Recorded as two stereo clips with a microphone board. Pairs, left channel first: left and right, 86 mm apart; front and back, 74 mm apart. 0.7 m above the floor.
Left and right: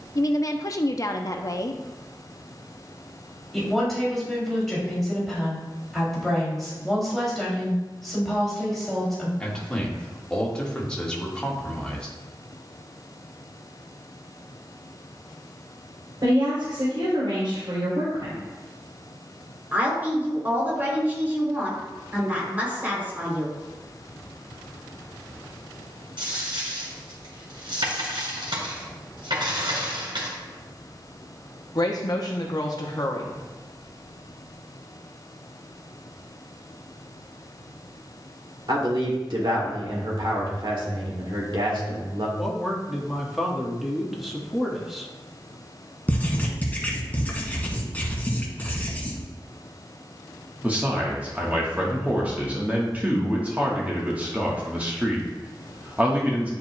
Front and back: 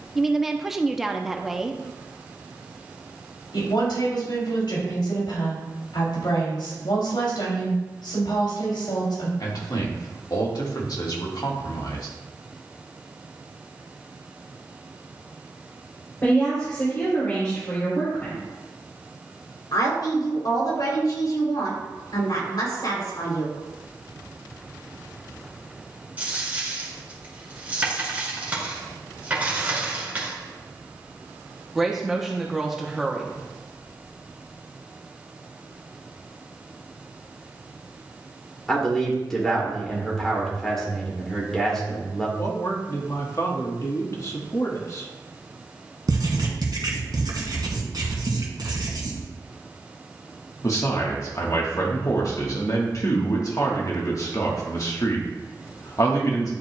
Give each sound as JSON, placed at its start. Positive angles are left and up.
{"t": 0.1, "sound": "a woman speaking", "azimuth_deg": 95, "distance_m": 0.6}
{"t": 3.5, "sound": "a woman speaking", "azimuth_deg": 0, "distance_m": 3.0}
{"t": 9.4, "sound": "a man speaking", "azimuth_deg": 10, "distance_m": 1.7}
{"t": 16.2, "sound": "a woman speaking", "azimuth_deg": -55, "distance_m": 3.0}
{"t": 19.7, "sound": "a woman speaking", "azimuth_deg": -20, "distance_m": 3.0}
{"t": 26.2, "sound": "a dropped coin", "azimuth_deg": -110, "distance_m": 2.5}
{"t": 31.8, "sound": "a woman speaking", "azimuth_deg": 95, "distance_m": 0.9}
{"t": 38.7, "sound": "a man speaking", "azimuth_deg": -85, "distance_m": 2.5}
{"t": 42.4, "sound": "a man speaking", "azimuth_deg": 0, "distance_m": 1.3}
{"t": 46.1, "sound": "writing", "azimuth_deg": 160, "distance_m": 1.5}
{"t": 50.6, "sound": "a man speaking", "azimuth_deg": -20, "distance_m": 1.2}